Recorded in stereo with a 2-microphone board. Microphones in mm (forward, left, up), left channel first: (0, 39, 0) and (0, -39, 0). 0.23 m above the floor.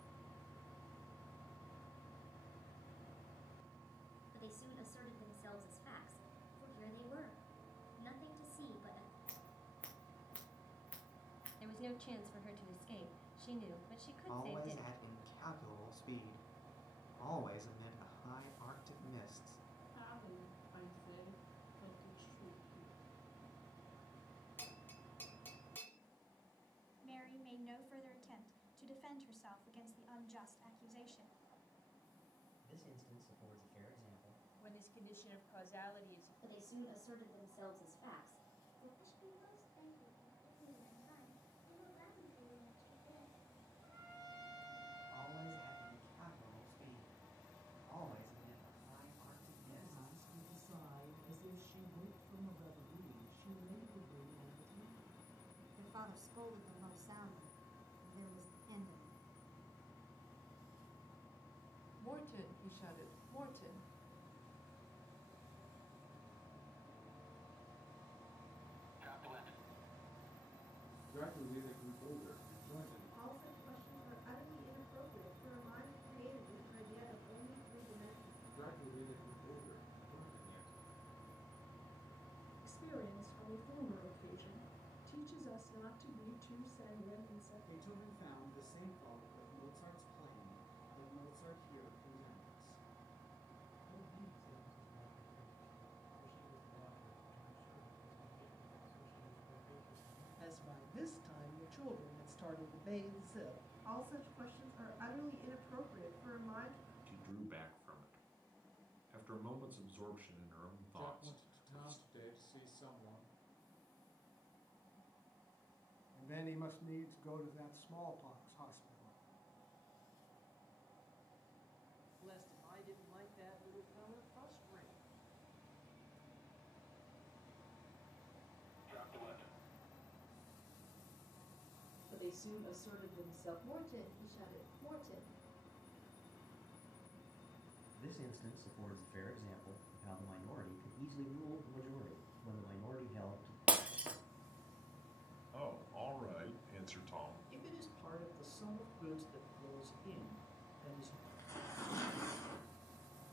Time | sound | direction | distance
4.3 | a woman speaking | 35° left (ahead or behind) | 2.5 m
9.3 | scissors | 15° left (ahead or behind) | 3.5 m
11.6 | a woman speaking | 10° left (ahead or behind) | 1.2 m
14.3 | a man speaking | 55° left (ahead or behind) | 1.7 m
19.9 | a woman speaking | 65° left (ahead or behind) | 2.5 m
24.6 | a bell | 25° left (ahead or behind) | 1.7 m
27.0 | a woman speaking | 5° left (ahead or behind) | 1.4 m
32.6 | a man speaking | centre (ahead or behind) | 6 m
34.6 | a woman speaking | 30° left (ahead or behind) | 1.1 m
36.4 | a woman speaking | 50° left (ahead or behind) | 6 m
39.0 | a woman speaking | 40° left (ahead or behind) | 4.5 m
43.8 | a trumpet | 50° left (ahead or behind) | 4.5 m
45.1 | a man speaking | 30° left (ahead or behind) | 6 m
49.7 | a woman speaking | 35° right (ahead or behind) | 2.5 m
55.8 | a woman speaking | 55° right (ahead or behind) | 1.6 m
62.0 | a woman speaking | 30° left (ahead or behind) | 1.6 m
69.0 | a man speaking | 20° right (ahead or behind) | 1.6 m
71.1 | a man speaking | 25° left (ahead or behind) | 5 m
73.2 | a woman speaking | centre (ahead or behind) | 2.5 m
78.5 | a man speaking | 60° left (ahead or behind) | 2 m
82.6 | a woman speaking | 40° left (ahead or behind) | 3 m
87.7 | a man speaking | 55° left (ahead or behind) | 3 m
93.9 | a man speaking | 40° left (ahead or behind) | 5.5 m
100.4 | a woman speaking | centre (ahead or behind) | 1.1 m
103.8 | a woman speaking | 30° right (ahead or behind) | 3 m
107.1 | a man speaking | 20° right (ahead or behind) | 2.5 m
111.0 | a man speaking | 70° left (ahead or behind) | 2.5 m
116.2 | a man speaking | 30° left (ahead or behind) | 1.5 m
122.2 | a woman speaking | 5° right (ahead or behind) | 1.3 m
128.9 | a man speaking | 15° left (ahead or behind) | 5.5 m
132.1 | a woman speaking | 50° left (ahead or behind) | 6 m
133.6 | a woman speaking | 40° left (ahead or behind) | 4 m
138.0 | a man speaking | 25° left (ahead or behind) | 1.2 m
143.7 | breaking glass | 15° right (ahead or behind) | 1.3 m
145.5 | a man speaking | 5° right (ahead or behind) | 1.5 m
147.5 | a man speaking | 5° left (ahead or behind) | 3 m
151.2 | tearing paper | 40° left (ahead or behind) | 2.5 m